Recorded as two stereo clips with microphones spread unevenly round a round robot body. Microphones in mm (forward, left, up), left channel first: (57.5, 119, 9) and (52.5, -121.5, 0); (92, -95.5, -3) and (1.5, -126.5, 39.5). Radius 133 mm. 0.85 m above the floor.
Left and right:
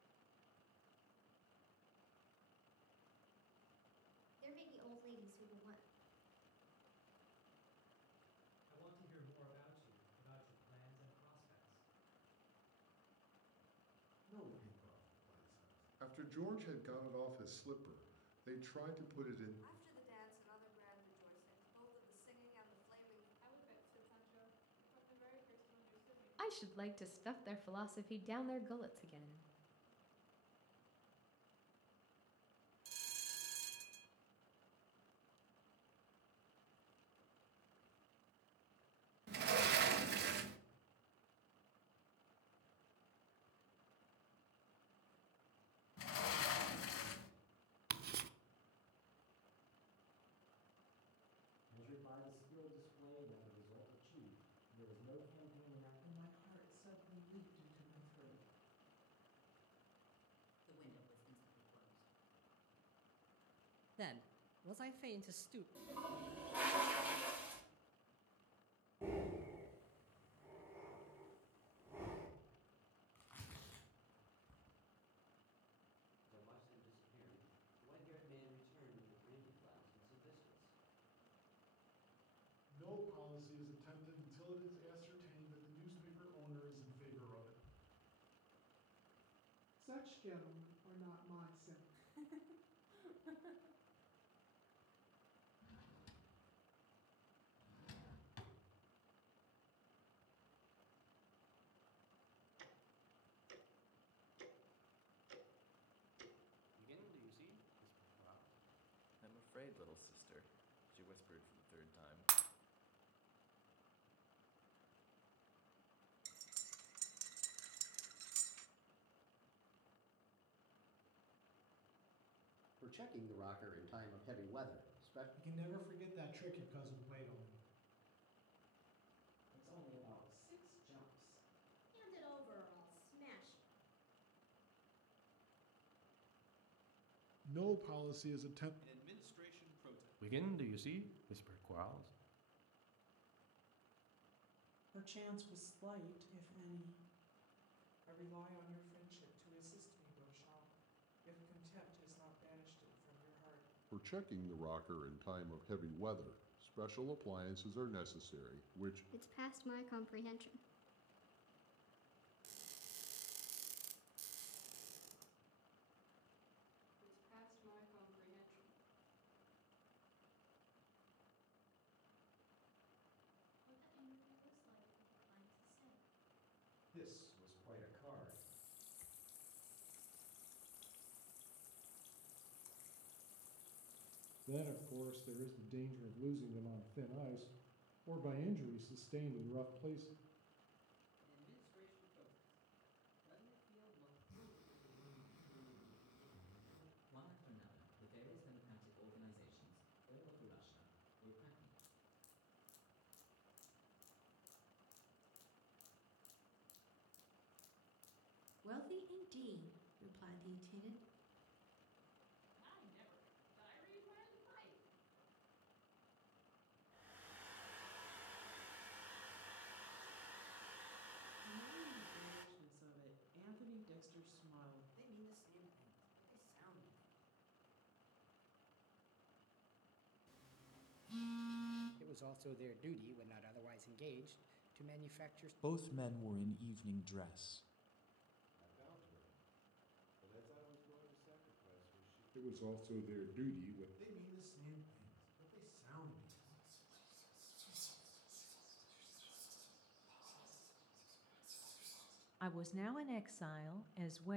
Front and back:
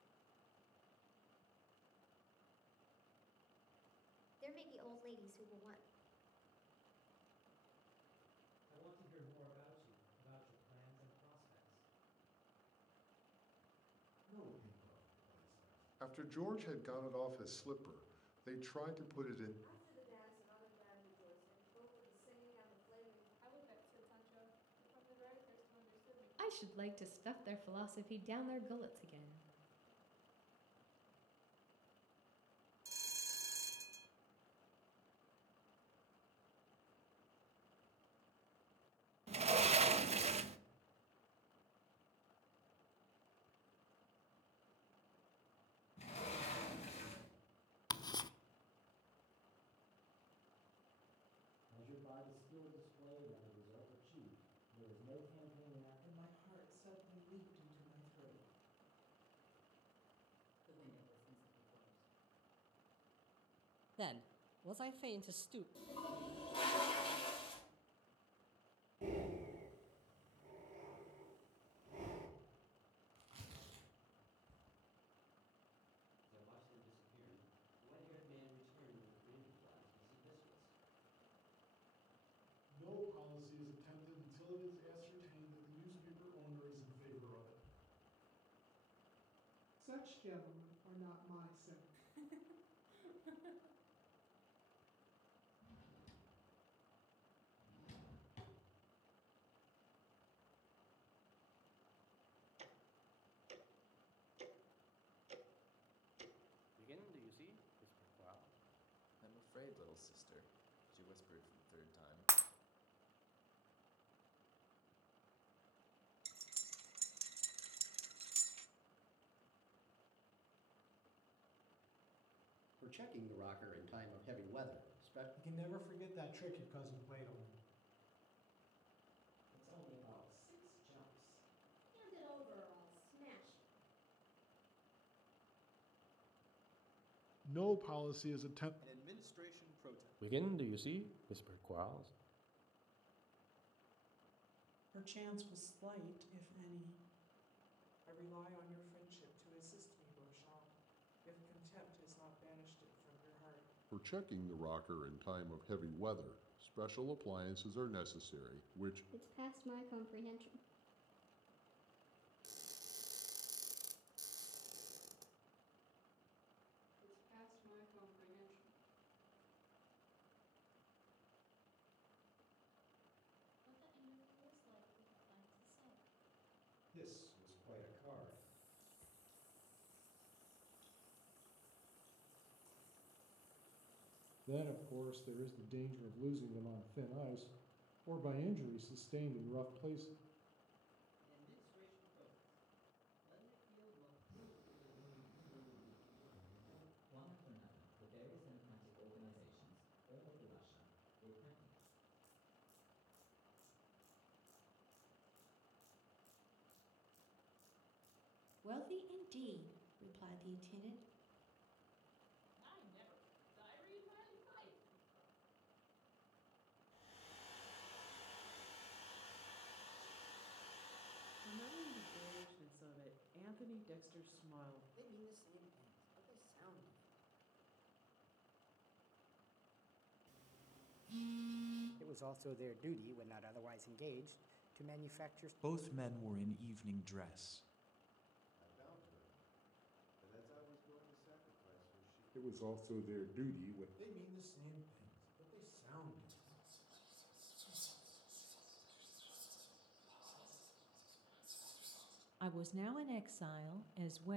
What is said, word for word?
There may be old ladies who will want... I want to hear more about you, about your plans and prospects. No, after George had got it off his slipper, they tried to put it in... After the dance and other grand rejoicings, both of the singing and the flaming... I would bet, said Sancho, from the very first who understood me. I should like to stuff their philosophy down their gullets again. Measured by the skill displayed and the result achieved, there was no campaign in that, and my heart suddenly leaped into my throat. The window was instantly closed. Then, was I fain to stoop? I watched them disappear. The white-haired man returned with the green flags and some biscuits. No policy is attempted until it is ascertained that the newspaper owner is in favor of it. Such gentlemen are not my set. Begin, do you see? Whispered Clara. I'm afraid, little sister, she whispered for the third time. For checking the rocker in time of heavy weather. Spe- you can never forget that trick your cousin played on me. It's only about six jumps. Hand it over or I'll smash it. No policy is attempted. An administration protest. Begin, do you see? Whispered Quarles. Her chance was slight, if any. I rely on your friendship to assist me, Beauchamp. If contempt has not banished it from your heart. For checking the rocker in time of heavy weather, special appliances are necessary, which... It's past my comprehension. It's past my comprehension. What the interview was like, would you like to say? This was quite a card. Then, of course, there is the danger of losing them on thin ice, or by injury sustained in rough places. One after another, the various democratic organizations all over Russia were pregnant. Wealthy indeed, replied the lieutenant. Knowing the bearishness of it, Anthony Dexter smiled. They mean the same thing, but they sound different. It was also their duty, when not otherwise engaged, to manufacture... Both men were in evening dress. I found her, but as I was going to sacrifice her, she... It was also their duty when... They mean the same things, but they sound different. I was now in exile as well.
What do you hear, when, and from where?
4.4 s a woman speaking: 65° right, 3 m
8.7 s a man speaking: 145° left, 3 m
14.3 s a man speaking: 175° right, 3 m
16.0 s a man speaking: 55° right, 1.8 m
19.6 s a woman speaking: 90° left, 3 m
23.4 s a woman speaking: 110° right, 7 m
26.4 s a woman speaking: straight behind, 1.0 m
32.9 s a bell: 130° right, 0.8 m
39.3 s a sliding door: 135° right, 0.9 m
46.0 s a sliding door: 85° left, 1.1 m
47.9 s ticking: 50° right, 0.6 m
51.7 s a man speaking: 135° left, 5.5 m
56.0 s a woman speaking: 155° right, 5 m
60.7 s a woman speaking: 135° left, 3 m
64.0 s a man speaking: 115° right, 0.5 m
65.8 s a toilet flushing: 10° right, 3 m
69.0 s breathing: 175° right, 1.7 m
73.2 s tearing paper: 170° left, 2.0 m
76.2 s a man speaking: 175° left, 8.5 m
82.7 s a man speaking: 175° left, 9 m
87.6 s a thud: 70° left, 2.5 m
89.8 s a woman speaking: 160° right, 1.7 m
91.9 s laughter: 170° right, 2 m
95.6 s a drawer: 60° left, 2 m
102.6 s ticking: 145° right, 1.0 m
106.8 s a man speaking: 80° right, 1.9 m
109.2 s a man speaking: 5° left, 1.5 m
112.3 s breaking glass: 115° right, 0.7 m
116.2 s cutlery clinking: 135° right, 0.7 m
122.8 s a man speaking: 165° right, 1.8 m
125.4 s a man speaking: 40° right, 4.5 m
129.5 s a woman speaking: 170° right, 4.5 m
131.9 s a woman speaking: 145° left, 3 m
137.4 s a man speaking: 45° right, 0.7 m
138.8 s a man speaking: 95° right, 1.7 m
140.2 s a man speaking: 110° right, 0.7 m
144.9 s a woman speaking: 160° right, 1.9 m
148.1 s a woman speaking: 40° right, 4 m
153.9 s a man speaking: 120° right, 0.6 m
159.1 s a woman speaking: 135° left, 0.7 m
162.4 s crushing: 110° right, 1.4 m
167.0 s a woman speaking: 175° left, 9 m
173.7 s a woman speaking: 125° right, 6 m
176.9 s a man speaking: straight behind, 6 m
178.3 s a running tap: 90° left, 1.5 m
184.5 s a man speaking: 135° right, 0.9 m
191.2 s a man speaking: 175° right, 6.5 m
194.2 s a zipper: 125° left, 3.5 m
197.1 s a man speaking: 135° left, 3.5 m
201.8 s dripping: 110° left, 2 m
208.6 s a woman speaking: 145° right, 1.6 m
212.6 s a woman speaking: 115° right, 6.5 m
216.9 s a hair dryer: 10° right, 2.5 m
221.4 s a woman speaking: 80° right, 1.7 m
224.9 s a man speaking: 110° right, 3 m
230.3 s a phone buzzing: 175° left, 1.7 m
232.0 s a man speaking: 75° right, 0.7 m
235.6 s a man speaking: 35° left, 0.7 m
238.6 s a man speaking: 25° right, 2.5 m
242.3 s a man speaking: 80° right, 1.1 m
244.0 s a man speaking: 130° right, 3.5 m
246.3 s whispering: 120° right, 5.5 m
252.4 s a woman speaking: 175° left, 0.5 m